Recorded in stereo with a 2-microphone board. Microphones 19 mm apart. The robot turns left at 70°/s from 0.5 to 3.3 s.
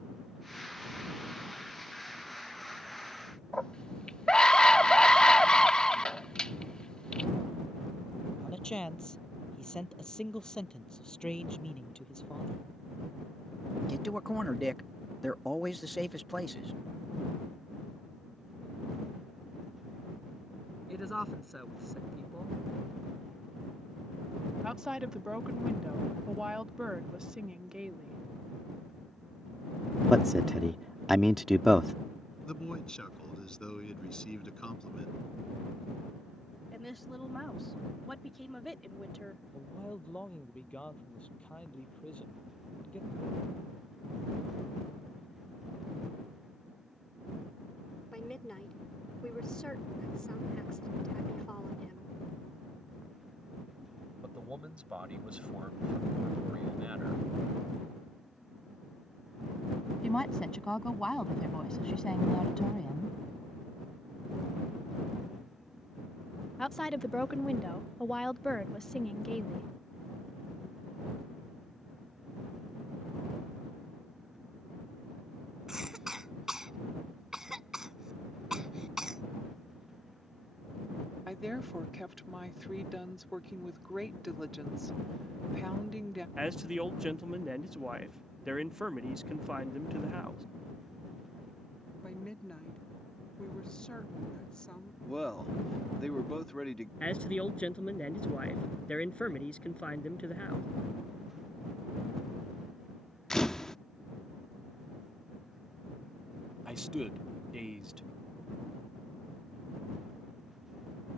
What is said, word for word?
On a chance, he sent a single sentence of strange meaning to his father. Get to a corner, Dick. They're always the safest places. It is often so with sick people. Outside of the broken window, a wild bird was singing gaily. What, said Teddy. I mean to do both. The boy chuckled as though he had received a compliment. And this little mouse, what became of it in winter? A wild longing to be gone from this kindly prison. To get By midnight, we were certain that some accident had befallen him. But the woman's body was formed from corporeal matter. You might set Chicago wild with your voice as you sang in the auditorium. Outside of the broken window, a wild bird was singing gaily. I therefore kept my three duns working with great diligence, pounding down... As to the old gentleman and his wife, their infirmities confined them to the house. By midnight, we were certain that some... Well, they were both ready to... As to the old gentleman and his wife, their infirmities confined them to the house. I stood, dazed.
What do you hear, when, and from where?
3.5 s a scream: 45° left (ahead or behind)
8.4 s a man speaking: 40° left (ahead or behind)
13.9 s a man speaking: centre (ahead or behind)
20.9 s a woman speaking: 5° right (ahead or behind)
24.6 s a woman speaking: 40° right (ahead or behind)
30.1 s a man speaking: 15° right (ahead or behind)
32.5 s a man speaking: 40° left (ahead or behind)
36.7 s a woman speaking: centre (ahead or behind)
39.5 s a man speaking: 80° left
48.1 s a woman speaking: 40° left (ahead or behind)
54.2 s a man speaking: 75° right (ahead or behind)
60.0 s a woman speaking: 40° left (ahead or behind)
66.6 s a woman speaking: 20° left (ahead or behind)
75.7 s a cough: 25° right (ahead or behind)
81.3 s a woman speaking: 10° right (ahead or behind)
86.4 s a man speaking: 25° right (ahead or behind)
92.0 s a woman speaking: 50° left (ahead or behind)
95.0 s a man speaking: 20° left (ahead or behind)
97.0 s a man speaking: 75° left (ahead or behind)
103.3 s a camera shutter: 30° left (ahead or behind)
106.7 s a man speaking: 30° right (ahead or behind)